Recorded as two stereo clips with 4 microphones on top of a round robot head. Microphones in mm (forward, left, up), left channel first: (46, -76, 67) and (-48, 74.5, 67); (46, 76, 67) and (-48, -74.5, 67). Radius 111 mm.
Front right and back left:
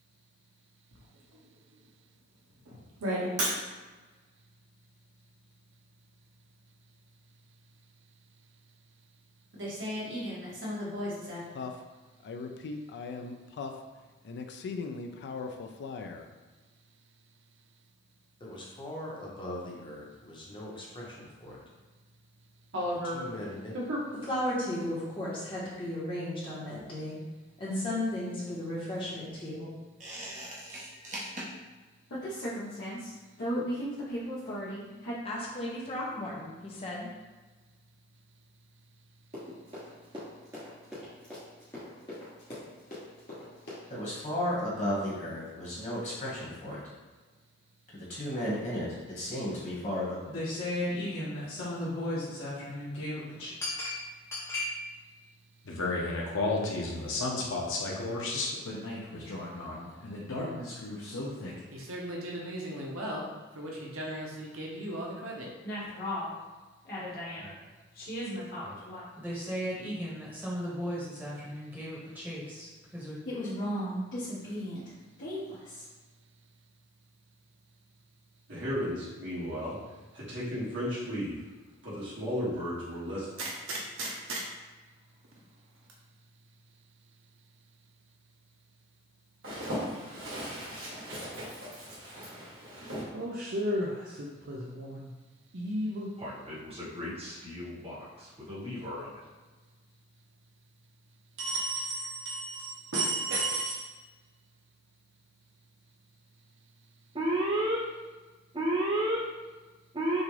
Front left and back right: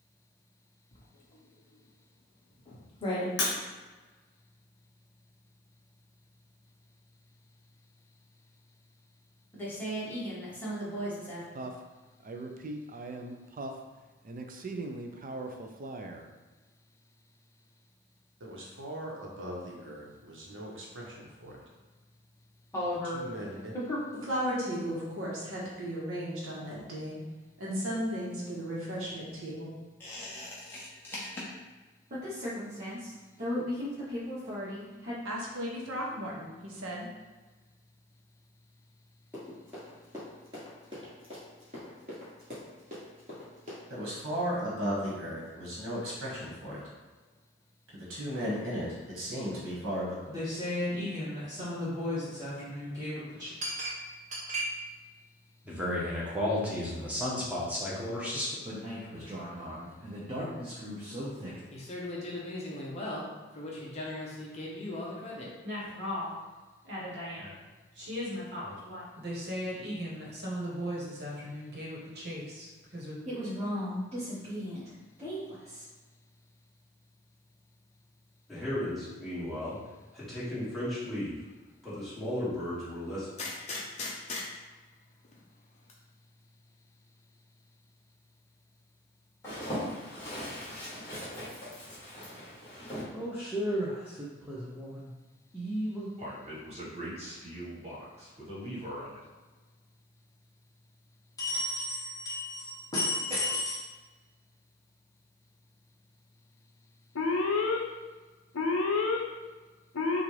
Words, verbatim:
Right. They say it even that some of the boys is a Puff, I repeat, I am Puff, an exceedingly powerful flyer. that was far above the earth was no expression for it. Two Oliver, men The, entered. per- the flower table, of course, had to be arranged on that day, and some things for the refreshment table. But this circumstance, though it weakened the papal authority, had Ask Lady Throckmorton, he said. That was far above the earth was no expression for it. To the two men in it, it seemed to be far above. They say at Egan that some of the boys this afternoon gave up the ch- The very inequalities in the sunspot cycle were just. But night was drawing on, and the darkness grew so thick. He certainly did amazingly well, for which he generously gave you all the credit. And after all, added Diana, she is Macaulay one. They say at Egan that some of the boys this afternoon gave up the chase because of. It was wrong, disobedient, faithless. The herons, meanwhile, had taken French leave, but the smaller birds were less. Oh, sure, said the pleasant woman. Evil. Part of it was a great steel box with a lever on it.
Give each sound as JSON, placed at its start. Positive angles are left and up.
{"t": 0.9, "sound": "writing", "azimuth_deg": 120, "distance_m": 1.0}
{"t": 3.4, "sound": "breaking glass", "azimuth_deg": 80, "distance_m": 0.9}
{"t": 9.5, "sound": "a woman speaking", "azimuth_deg": 135, "distance_m": 1.7}
{"t": 11.5, "sound": "a man speaking", "azimuth_deg": -80, "distance_m": 0.5}
{"t": 18.4, "sound": "a man speaking", "azimuth_deg": -125, "distance_m": 1.1}
{"t": 22.7, "sound": "a woman speaking", "azimuth_deg": 135, "distance_m": 1.5}
{"t": 24.1, "sound": "a woman speaking", "azimuth_deg": -120, "distance_m": 1.1}
{"t": 30.0, "sound": "a squeak", "azimuth_deg": 130, "distance_m": 0.6}
{"t": 32.1, "sound": "a woman speaking", "azimuth_deg": -80, "distance_m": 1.1}
{"t": 35.2, "sound": "a woman speaking", "azimuth_deg": -120, "distance_m": 0.8}
{"t": 39.3, "sound": "running footsteps", "azimuth_deg": 160, "distance_m": 2.0}
{"t": 43.9, "sound": "a man speaking", "azimuth_deg": -110, "distance_m": 1.5}
{"t": 50.3, "sound": "a woman speaking", "azimuth_deg": -50, "distance_m": 1.5}
{"t": 53.6, "sound": "a clink", "azimuth_deg": -125, "distance_m": 0.5}
{"t": 55.6, "sound": "a man speaking", "azimuth_deg": -40, "distance_m": 0.9}
{"t": 58.6, "sound": "a man speaking", "azimuth_deg": -60, "distance_m": 0.9}
{"t": 61.7, "sound": "a man speaking", "azimuth_deg": 115, "distance_m": 0.8}
{"t": 65.6, "sound": "a woman speaking", "azimuth_deg": -100, "distance_m": 1.4}
{"t": 69.2, "sound": "a woman speaking", "azimuth_deg": -155, "distance_m": 1.3}
{"t": 73.2, "sound": "a woman speaking", "azimuth_deg": -65, "distance_m": 1.7}
{"t": 78.5, "sound": "a man speaking", "azimuth_deg": 150, "distance_m": 2.0}
{"t": 83.4, "sound": "a gunshot", "azimuth_deg": 110, "distance_m": 0.6}
{"t": 89.4, "sound": "a zipper", "azimuth_deg": 135, "distance_m": 2.0}
{"t": 93.1, "sound": "a man speaking", "azimuth_deg": 155, "distance_m": 0.6}
{"t": 96.2, "sound": "a man speaking", "azimuth_deg": 180, "distance_m": 1.6}
{"t": 101.4, "sound": "a bell", "azimuth_deg": 130, "distance_m": 1.1}
{"t": 107.2, "sound": "an alarm", "azimuth_deg": 60, "distance_m": 0.6}